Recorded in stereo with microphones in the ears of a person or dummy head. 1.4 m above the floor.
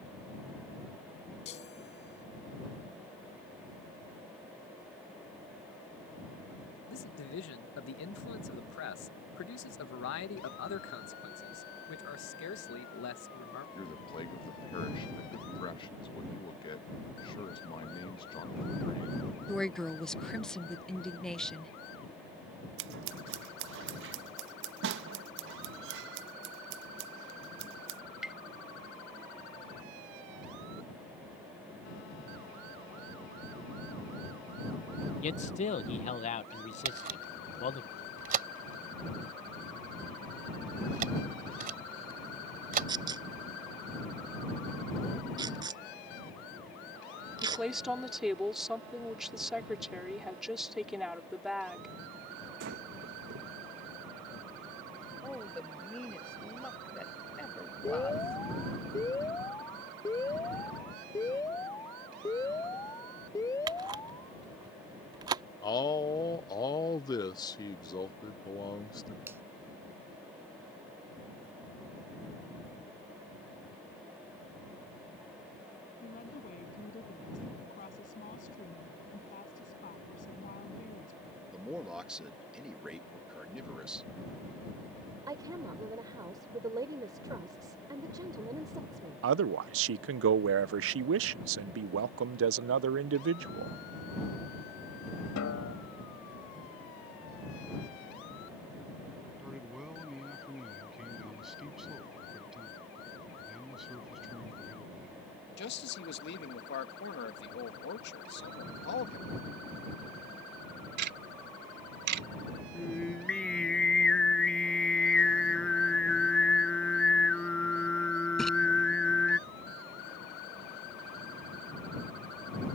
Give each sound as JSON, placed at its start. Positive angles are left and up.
{"t": 1.4, "sound": "a chime", "side_deg": 40}
{"t": 6.9, "sound": "a man speaking", "side_deg": 65}
{"t": 13.8, "sound": "a man speaking", "side_deg": 20}
{"t": 19.5, "sound": "a woman speaking", "side_deg": 5}
{"t": 22.8, "sound": "scissors", "side_deg": -70}
{"t": 28.2, "sound": "tapping", "side_deg": -5}
{"t": 35.2, "sound": "a man speaking", "side_deg": 35}
{"t": 36.9, "sound": "a camera shutter", "side_deg": -45}
{"t": 42.9, "sound": "tearing paper", "side_deg": -25}
{"t": 47.4, "sound": "a woman speaking", "side_deg": 0}
{"t": 52.6, "sound": "breathing", "side_deg": -50}
{"t": 55.2, "sound": "a woman speaking", "side_deg": 5}
{"t": 57.9, "sound": "an alarm", "side_deg": 20}
{"t": 63.7, "sound": "a camera shutter", "side_deg": -20}
{"t": 65.6, "sound": "a man speaking", "side_deg": 25}
{"t": 69.3, "sound": "a finger snap", "side_deg": -10}
{"t": 76.0, "sound": "a woman speaking", "side_deg": 45}
{"t": 81.5, "sound": "a man speaking", "side_deg": 0}
{"t": 85.3, "sound": "a woman speaking", "side_deg": -20}
{"t": 89.2, "sound": "a man speaking", "side_deg": -80}
{"t": 95.4, "sound": "a snare drum", "side_deg": 75}
{"t": 99.4, "sound": "a man speaking", "side_deg": 0}
{"t": 105.6, "sound": "a man speaking", "side_deg": 65}
{"t": 111.0, "sound": "ticking", "side_deg": -50}
{"t": 112.7, "sound": "singing", "side_deg": 10}
{"t": 118.4, "sound": "a splash", "side_deg": 5}